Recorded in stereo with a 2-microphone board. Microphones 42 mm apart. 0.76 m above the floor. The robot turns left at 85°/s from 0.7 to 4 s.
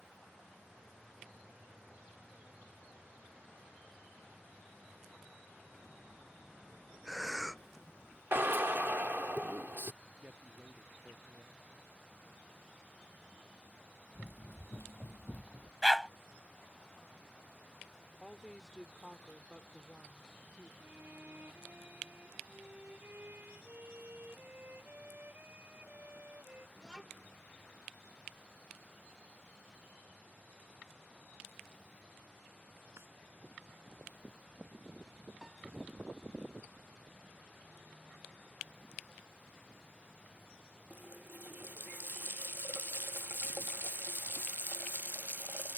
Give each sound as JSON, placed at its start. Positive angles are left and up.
{"t": 5.7, "sound": "breathing", "side_deg": -5}
{"t": 8.3, "sound": "a drill", "side_deg": -55}
{"t": 10.2, "sound": "a man speaking", "side_deg": -45}
{"t": 14.1, "sound": "running footsteps", "side_deg": 60}
{"t": 15.8, "sound": "a dog barking", "side_deg": -10}
{"t": 18.2, "sound": "a woman speaking", "side_deg": -10}
{"t": 20.8, "sound": "a violin", "side_deg": -45}
{"t": 26.8, "sound": "a child speaking", "side_deg": -20}
{"t": 33.0, "sound": "a drawer", "side_deg": -85}
{"t": 35.4, "sound": "a piano", "side_deg": -10}
{"t": 40.9, "sound": "a running tap", "side_deg": -50}